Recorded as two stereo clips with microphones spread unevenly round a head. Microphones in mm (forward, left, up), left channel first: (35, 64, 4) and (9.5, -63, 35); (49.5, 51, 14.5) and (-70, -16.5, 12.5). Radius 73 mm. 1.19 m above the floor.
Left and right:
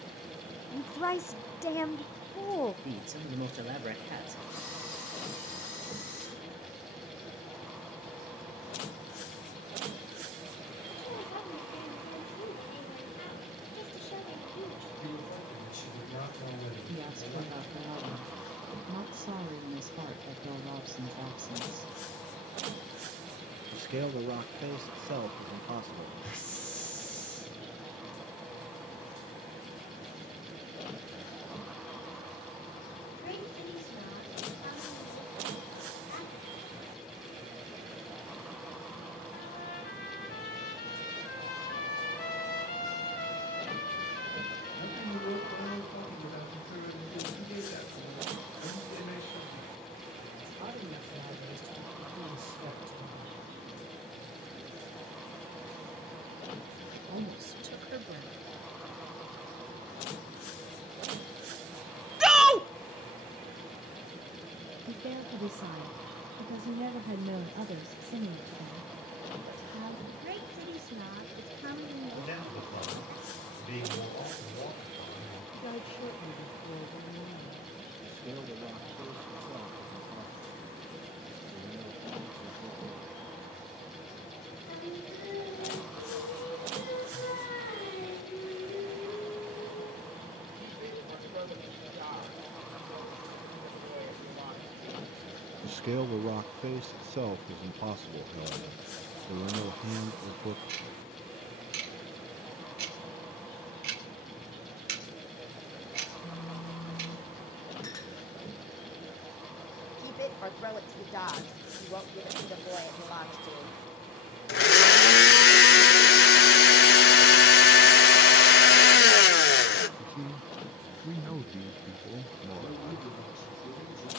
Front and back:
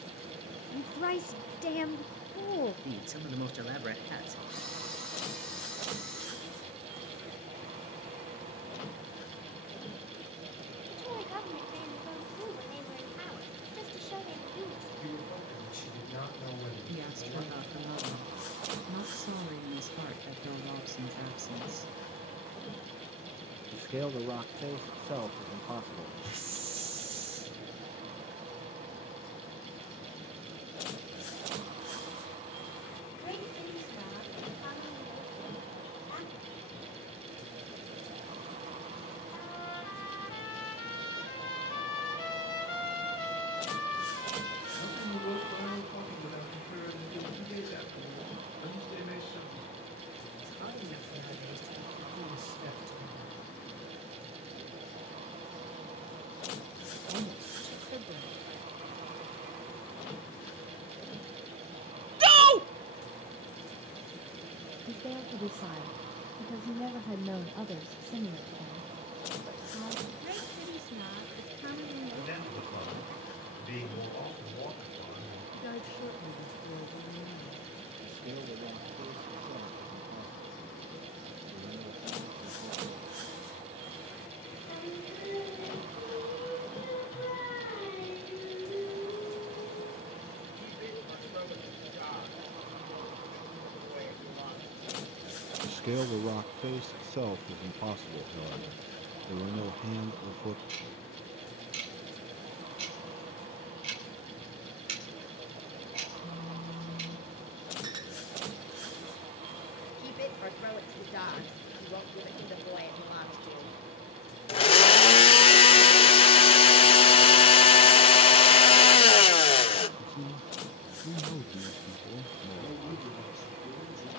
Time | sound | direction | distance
0.7 | a woman speaking | 20° left | 0.7 m
2.8 | a man speaking | 145° right | 1.3 m
4.5 | a camera shutter | 110° left | 6.5 m
10.9 | a woman speaking | 125° left | 3 m
15.0 | a man speaking | 55° left | 6.5 m
16.9 | a woman speaking | 160° right | 1.4 m
23.7 | a man speaking | 75° right | 1.0 m
26.2 | a hiss | 165° left | 3 m
33.1 | a woman speaking | 85° left | 6.5 m
39.3 | a trumpet | 90° left | 8 m
44.8 | a man speaking | 60° left | 9 m
50.4 | a woman speaking | 160° right | 4.5 m
56.9 | a woman speaking | 100° right | 1.2 m
62.2 | a shout | 165° left | 0.7 m
64.9 | a woman speaking | 70° right | 1.1 m
70.1 | a woman speaking | 130° right | 1.8 m
72.2 | a man speaking | 50° left | 6.5 m
75.5 | a woman speaking | 40° left | 0.6 m
78.0 | a man speaking | straight behind | 1.7 m
84.7 | singing | 65° left | 6.5 m
90.5 | a woman speaking | 140° right | 5 m
95.6 | a man speaking | 140° right | 0.5 m
100.7 | ticking | 95° right | 3.5 m
106.1 | a phone buzzing | 60° left | 7.5 m
107.8 | a clink | 150° left | 0.6 m
110.0 | a woman speaking | 20° left | 1.5 m
114.5 | a blender | 80° left | 0.6 m
120.0 | a man speaking | 15° right | 0.8 m
122.5 | a man speaking | 95° left | 8.5 m